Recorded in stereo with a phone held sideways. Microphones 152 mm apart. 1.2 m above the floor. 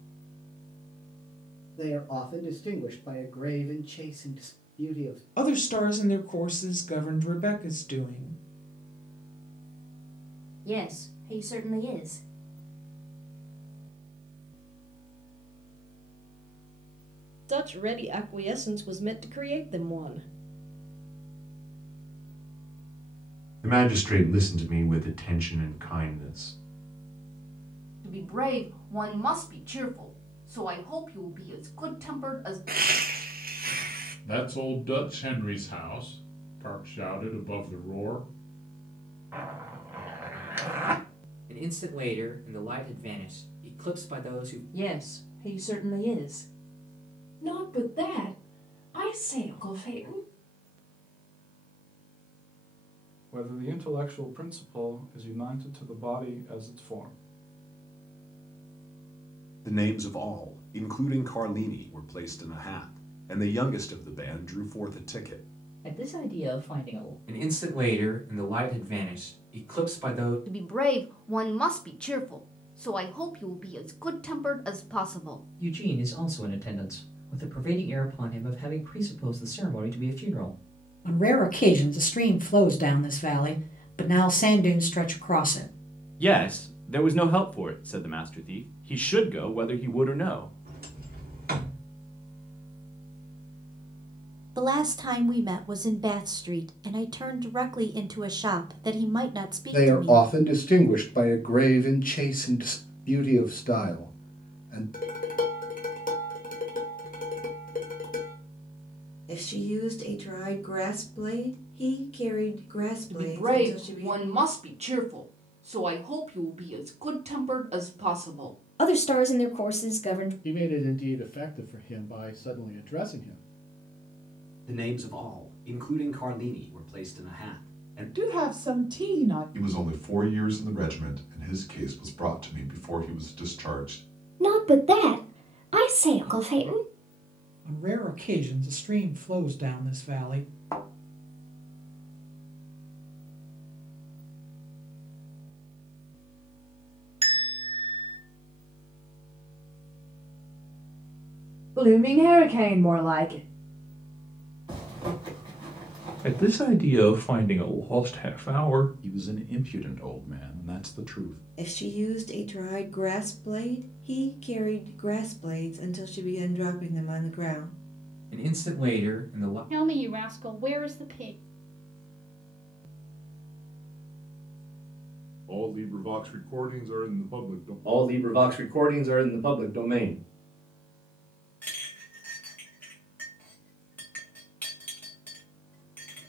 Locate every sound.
1.8 s a man speaking: 35° left (ahead or behind), 0.9 m
5.4 s a woman speaking: 60° left (ahead or behind), 0.8 m
10.7 s a woman speaking: 15° right (ahead or behind), 1.3 m
17.5 s a woman speaking: 50° right (ahead or behind), 0.5 m
23.6 s a man speaking: 15° right (ahead or behind), 2 m
28.0 s a woman speaking: 10° right (ahead or behind), 2 m
32.7 s laughter: 75° right (ahead or behind), 0.6 m
34.2 s a man speaking: 70° left (ahead or behind), 1.0 m
39.3 s a zipper: 15° right (ahead or behind), 0.8 m
41.5 s a man speaking: 55° right (ahead or behind), 1.0 m
44.7 s a woman speaking: 20° left (ahead or behind), 0.8 m
47.4 s a woman speaking: 65° left (ahead or behind), 1.1 m
53.3 s a man speaking: 10° right (ahead or behind), 1.0 m
59.6 s a man speaking: 20° left (ahead or behind), 0.7 m
65.8 s a man speaking: 35° left (ahead or behind), 1.2 m
67.3 s a man speaking: 10° right (ahead or behind), 2 m
70.5 s a woman speaking: 5° left (ahead or behind), 0.6 m
75.6 s a man speaking: 20° left (ahead or behind), 1.7 m
81.0 s a man speaking: 65° left (ahead or behind), 0.8 m
86.2 s a man speaking: 10° left (ahead or behind), 0.7 m
90.7 s a sliding door: 75° right (ahead or behind), 1.1 m
94.6 s a woman speaking: 25° right (ahead or behind), 0.6 m
99.7 s a man speaking: 65° left (ahead or behind), 0.9 m
104.9 s dishes clattering: 65° left (ahead or behind), 0.9 m
109.3 s a woman speaking: 40° left (ahead or behind), 1.4 m
113.1 s a woman speaking: 45° right (ahead or behind), 1.1 m
118.8 s a woman speaking: 45° left (ahead or behind), 0.6 m
120.4 s a man speaking: 70° left (ahead or behind), 0.5 m
124.7 s a man speaking: 5° right (ahead or behind), 2 m
128.2 s a woman speaking: 30° right (ahead or behind), 1.0 m
129.5 s a man speaking: 20° right (ahead or behind), 1.7 m
134.4 s a woman speaking: 45° right (ahead or behind), 0.7 m
137.7 s a man speaking: 60° right (ahead or behind), 0.8 m
140.7 s a thud: 20° left (ahead or behind), 0.7 m
147.2 s a bell: 40° right (ahead or behind), 0.6 m
151.8 s a woman speaking: 15° right (ahead or behind), 0.6 m
154.7 s a zipper: 25° right (ahead or behind), 1.8 m
156.2 s a man speaking: 10° left (ahead or behind), 0.8 m
159.0 s a man speaking: 5° right (ahead or behind), 0.9 m
161.6 s a woman speaking: 50° left (ahead or behind), 0.7 m
168.3 s a man speaking: 50° right (ahead or behind), 1.1 m
169.7 s a woman speaking: 55° right (ahead or behind), 0.6 m
175.5 s a man speaking: 35° right (ahead or behind), 0.8 m
177.8 s a man speaking: 80° right, 1.1 m
181.6 s a clink: 10° left (ahead or behind), 1.3 m